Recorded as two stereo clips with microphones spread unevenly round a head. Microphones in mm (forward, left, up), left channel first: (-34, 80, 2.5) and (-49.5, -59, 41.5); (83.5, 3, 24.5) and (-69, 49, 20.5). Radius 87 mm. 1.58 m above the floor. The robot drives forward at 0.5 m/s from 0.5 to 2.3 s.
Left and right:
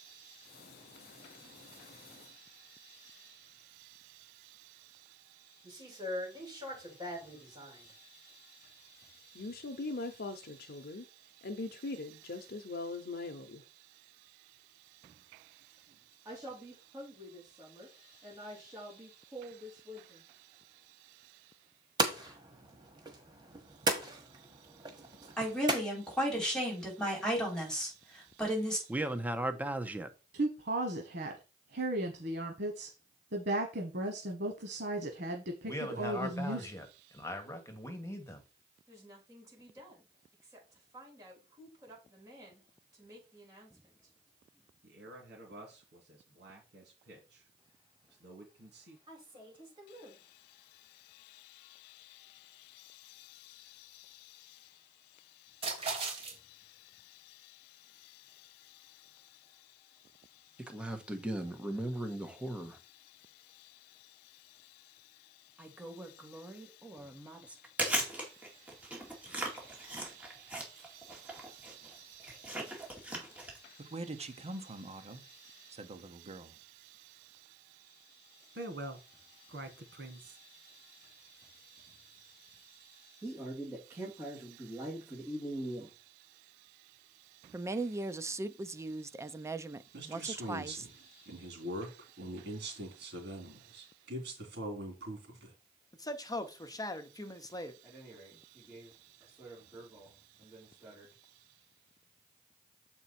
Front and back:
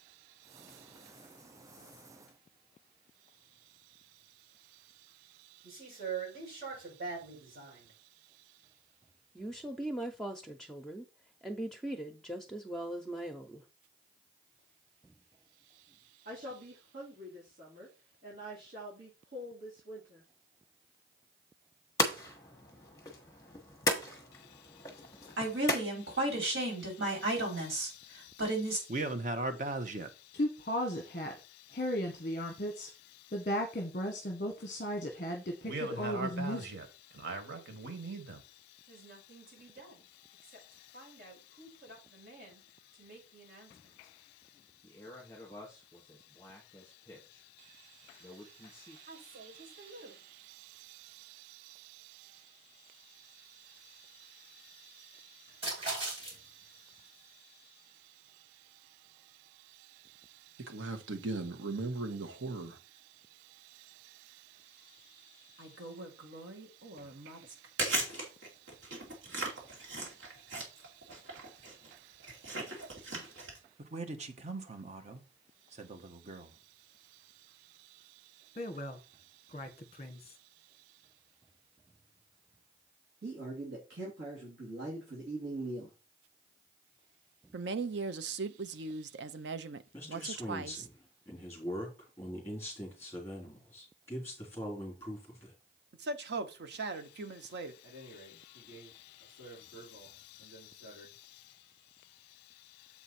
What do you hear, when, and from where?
5.6 s a man speaking: 155° right, 6 m
9.3 s a woman speaking: 70° left, 0.6 m
16.2 s a woman speaking: 165° right, 3.5 m
22.0 s hammering: 80° right, 1.2 m
25.4 s a woman speaking: 170° left, 4.5 m
28.9 s a man speaking: 160° right, 0.7 m
30.3 s a woman speaking: 65° right, 0.9 m
35.7 s a man speaking: 155° left, 1.9 m
38.9 s a woman speaking: 160° right, 5.5 m
44.8 s a man speaking: 90° right, 2 m
49.1 s a woman speaking: 155° right, 5.5 m
55.6 s a splash: 135° right, 3 m
60.6 s a man speaking: 175° right, 1.2 m
65.6 s a woman speaking: straight behind, 1.8 m
67.8 s chewing: 170° right, 2.5 m
73.8 s a man speaking: 145° right, 1.0 m
78.5 s a man speaking: 75° right, 1.2 m
83.2 s a man speaking: 170° right, 3 m
87.5 s a woman speaking: 165° right, 0.6 m
89.9 s a man speaking: 95° right, 3 m
95.9 s a man speaking: 145° left, 1.0 m
97.8 s a man speaking: 170° right, 3.5 m